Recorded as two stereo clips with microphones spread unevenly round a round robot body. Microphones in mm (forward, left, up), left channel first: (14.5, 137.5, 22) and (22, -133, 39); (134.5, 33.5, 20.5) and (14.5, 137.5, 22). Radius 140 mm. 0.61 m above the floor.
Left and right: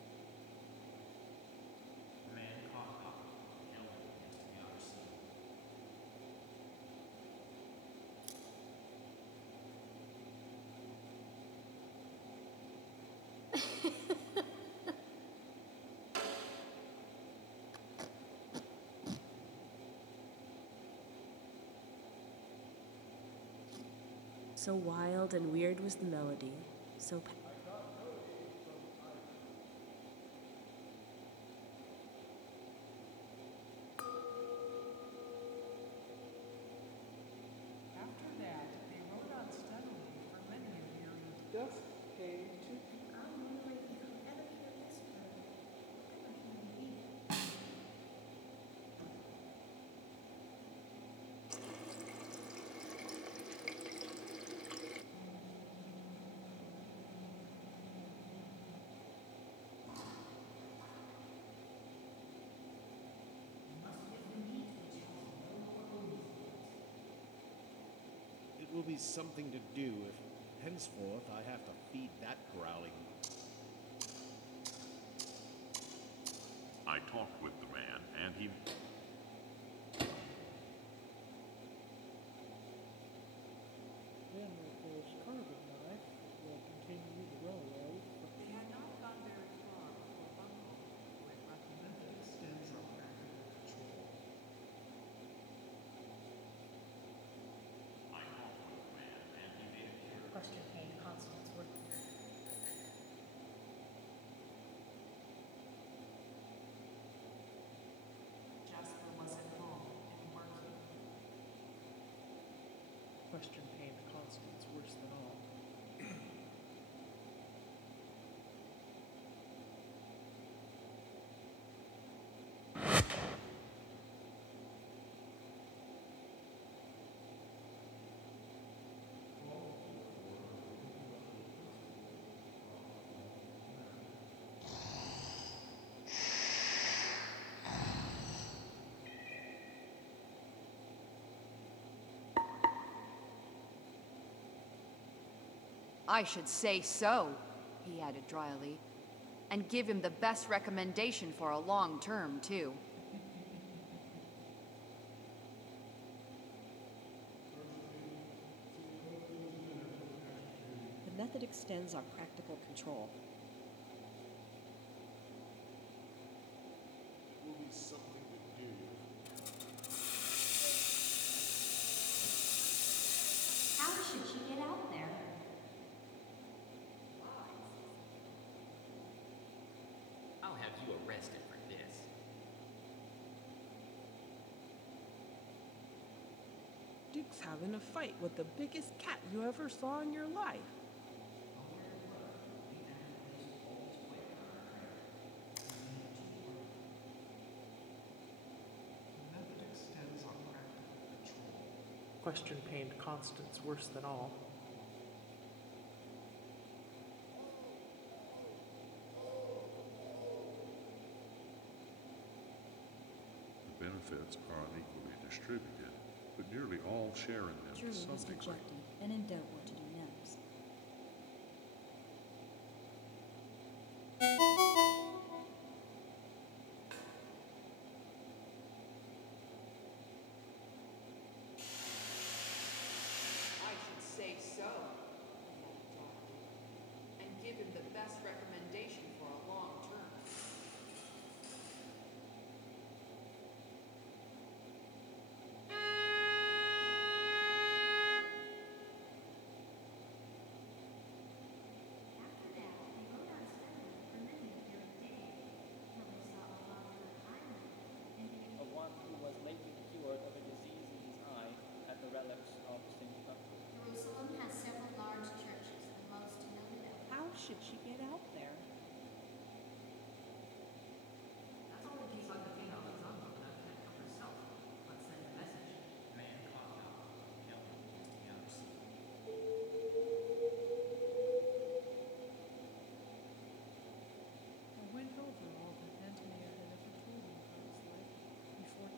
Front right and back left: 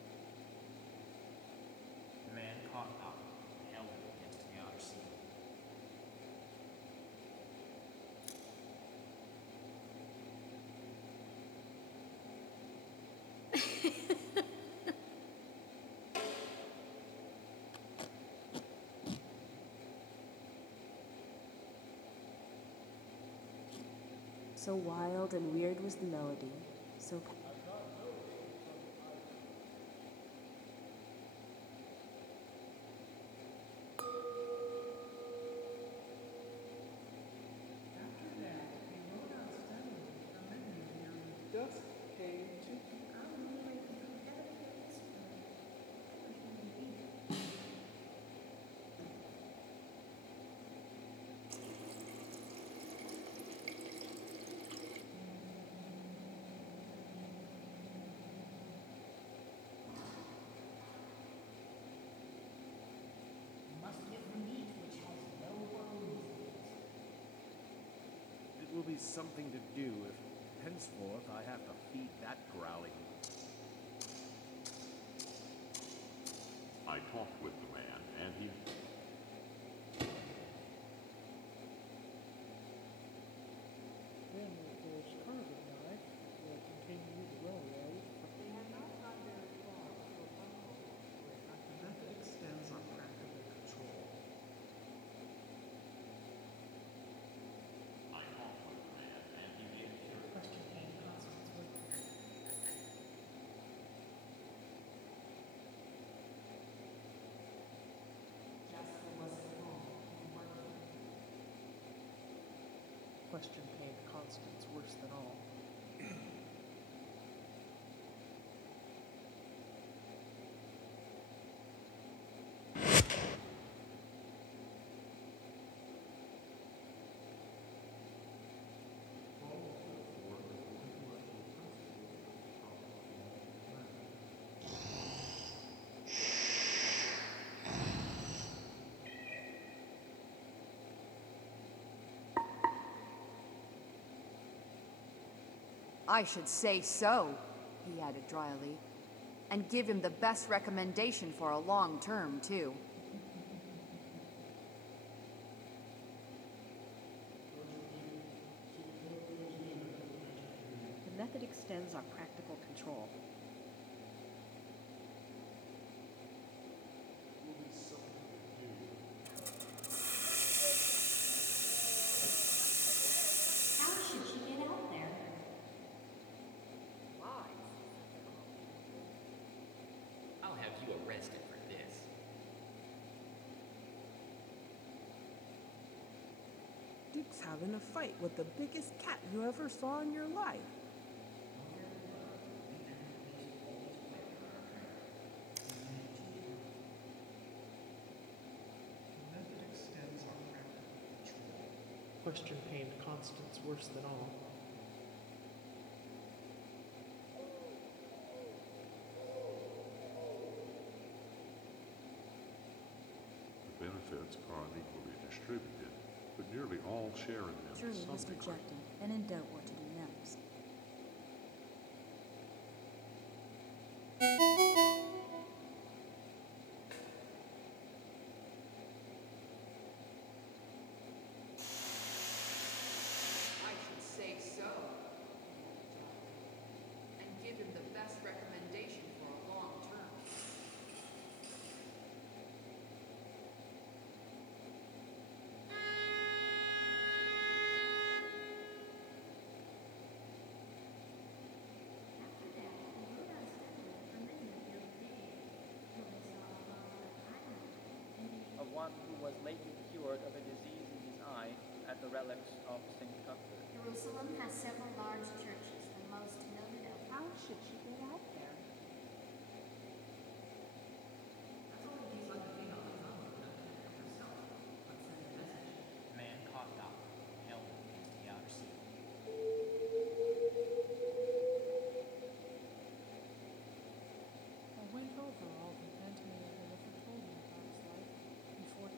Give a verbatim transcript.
Man caught up held against the R C. So wild and weird was the melody, so Dusk came to I'll be right here. Ever hear this word? Ever hear me eat it? Must give the meat which has no bones in it. It will be something to do if henceforth I have to feed that growling. I talked with the man, and he... Then, with this carving knife, we'll continue the railroad. We had not gone very far before Bungle, where our method extends our practical control. I talked with the man, and he made a cure. Question came consonants were Jasper was at home and working. Question pained Constance worse than all. I should say so, he added dryly, and give him the best recommendation for a long term, too. The method extends our practical control. Will be something to do. How should she get out there? I'll have you arrested for this. Dick's having a fight with the biggest cat you ever saw in your life. The method extends our practical control. Question pained Constance worse than all. Benefits are unequally distributed, but nearly all share in them. Shirley was dejected and in doubt what to do next. I should say so, and give him the best recommendation for a long term. One who was lately cured of a disease in his eye at the relics of Saint Cuthbert. Jerusalem has several large churches, the most noted of them. How should she get out there? That's all these like the female is on that can't help herself. Let's send a message. Man caught up, held against the R C. I went over all that Antonia had ever told me about his life before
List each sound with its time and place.
2.3 s a man speaking: 65° left, 4.5 m; by 5.3 s 45° left, 7 m
8.2 s scissors: 25° right, 3.5 m
13.5 s a giggle: 10° right, 0.8 m
16.1 s a snare drum: 65° right, 1.9 m
17.7 s tape being pulled: 15° right, 0.9 m
24.6 s a woman speaking: 95° right, 0.6 m
27.4 s a man speaking: 10° left, 3 m
34.0 s a clink: 90° left, 0.9 m
38.0 s a woman speaking: 95° right, 3.5 m
41.5 s a woman speaking: 20° right, 1.4 m
42.9 s a woman speaking: 140° left, 3.5 m
47.3 s a snare drum: 110° right, 1.7 m
49.0 s knocking: 65° right, 5.5 m
51.5 s a running tap: straight behind, 0.7 m
55.1 s typing on a keyboard: 95° left, 2 m
59.8 s a squeak: 160° right, 8.5 m
63.7 s a man speaking: 45° left, 3.5 m
68.6 s a man speaking: 85° right, 0.5 m
73.2 s ticking: 75° right, 4 m
76.9 s a man speaking: 100° right, 1.0 m
78.7 s a microwave: 160° right, 1.5 m
84.3 s a man speaking: 25° right, 0.9 m
88.4 s a woman speaking: 125° right, 2.5 m
91.7 s a man speaking: 35° left, 6 m
98.1 s a man speaking: 80° left, 5.5 m
100.3 s a woman speaking: 170° right, 3.5 m
101.8 s a bicycle bell: 40° left, 6 m
108.7 s a woman speaking: 120° right, 5 m
113.3 s a woman speaking: 90° left, 1.1 m
116.0 s throat clearing: 145° left, 3 m
122.8 s a whoosh: 5° right, 0.6 m
129.2 s a man speaking: 30° left, 5 m
134.6 s snoring: 100° left, 3.5 m
139.1 s a cat meowing: 35° left, 4 m
142.4 s frying: 150° right, 0.9 m
146.1 s a woman speaking: 5° left, 0.6 m
153.0 s laughter: 145° right, 3.5 m
157.5 s a man speaking: 10° left, 9.5 m
161.1 s a man speaking: 145° right, 0.8 m
167.3 s a man speaking: 160° right, 2 m
169.2 s a hiss: 65° left, 1.1 m
173.8 s a woman speaking: 5° left, 5.5 m
177.1 s a woman speaking: 40° left, 3 m
180.4 s a man speaking: 135° left, 1.8 m
187.1 s a woman speaking: 5° left, 0.6 m
191.5 s a man speaking: 115° left, 5.5 m
195.6 s a finger snap: 95° left, 4 m
199.2 s a man speaking: 125° left, 4.5 m
202.2 s a woman speaking: 170° right, 1.3 m
207.3 s a bird: 120° right, 1.2 m
209.1 s a bird: 80° right, 6 m
213.7 s a man speaking: 125° right, 1.0 m
217.8 s a woman speaking: 90° left, 1.0 m
224.2 s a ringtone: 105° left, 0.5 m
226.9 s a snare drum: 55° right, 2.5 m
231.6 s hammering: 30° left, 7.5 m
233.6 s a woman speaking: 155° left, 2.5 m
240.2 s cutlery clinking: 100° left, 8.5 m
245.7 s a violin: 175° right, 0.9 m
252.2 s a woman speaking: 60° right, 5 m
258.6 s a man speaking: 40° left, 1.5 m
263.7 s a woman speaking: 65° left, 5 m
267.1 s a woman speaking: 155° right, 1.1 m
271.7 s a man speaking: 170° left, 6.5 m
276.1 s a man speaking: 40° left, 4.5 m
279.3 s an alarm: 10° left, 5.5 m
284.8 s a woman speaking: 100° left, 1.1 m